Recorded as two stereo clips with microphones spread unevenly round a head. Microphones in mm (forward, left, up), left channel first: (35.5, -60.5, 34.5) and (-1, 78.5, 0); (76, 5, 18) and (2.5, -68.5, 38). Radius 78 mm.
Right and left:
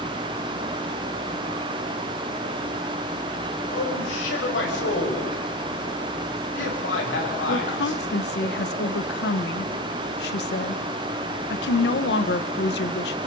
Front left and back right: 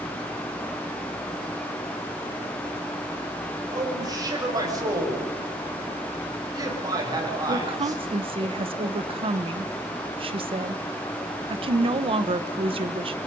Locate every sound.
3.7 s a man speaking: 85° right, 7 m
7.5 s a woman speaking: 100° right, 1.2 m